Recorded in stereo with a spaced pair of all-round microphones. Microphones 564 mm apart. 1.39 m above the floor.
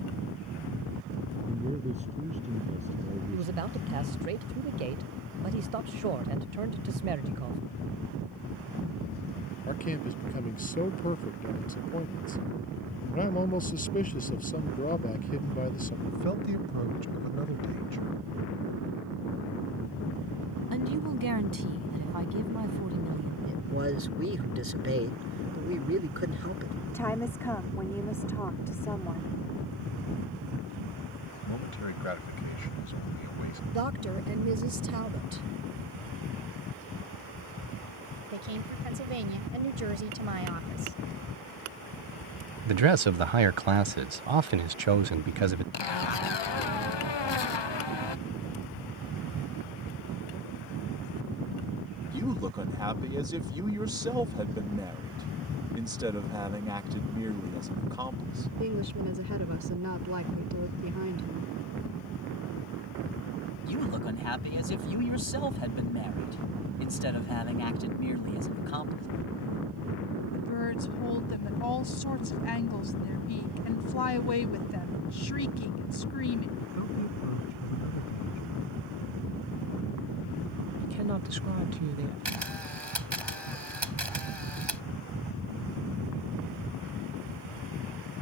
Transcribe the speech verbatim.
He was about to pass straight through the gate, but he stopped short and turned to Smerdyakov. Our camp is becoming so perfect during its appointments, but I'm almost suspicious of some drawback hidden by the summer. Felt the approach of another danger. And you will guarantee that if I give my forty million... It was we who disobeyed, but we really couldn't help it. Time has come when you must talk to someone. Momentary gratification is only a waste. Doctor and Missus Talbot. They came from Pennsylvania and New Jersey to my office. The dress of the higher classes often is chosen because of it. You look unhappy as if you yourself had been married, instead of having acted merely as an accomplice. The Englishman is ahead of us and not likely to look behind him. You look unhappy as if you yourself had been married, instead of having acted merely as an accomplice. The birds hold them at all sorts of angles in their beak and fly away with them, shrieking and screaming. I cannot describe to you the...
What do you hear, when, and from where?
1.5 s a man speaking: 10° right (ahead or behind)
3.3 s a man speaking: 80° right
9.7 s a man speaking: 15° left (ahead or behind)
16.1 s a man speaking: 70° right (ahead or behind)
20.7 s a woman speaking: 35° right (ahead or behind)
23.4 s a man speaking: 20° right (ahead or behind)
26.9 s a woman speaking: 5° left (ahead or behind)
31.4 s a man speaking: 60° left (ahead or behind)
33.7 s a woman speaking: 70° right (ahead or behind)
38.3 s a woman speaking: 65° right (ahead or behind)
42.6 s a man speaking: 55° right (ahead or behind)
45.7 s a zipper: 50° left (ahead or behind)
52.1 s a man speaking: 5° right (ahead or behind)
58.6 s a woman speaking: 30° right (ahead or behind)
63.7 s a man speaking: 50° left (ahead or behind)
70.3 s a woman speaking: 45° left (ahead or behind)
76.6 s a man speaking: 85° left
80.8 s a woman speaking: 80° right
82.2 s a camera shutter: 45° right (ahead or behind)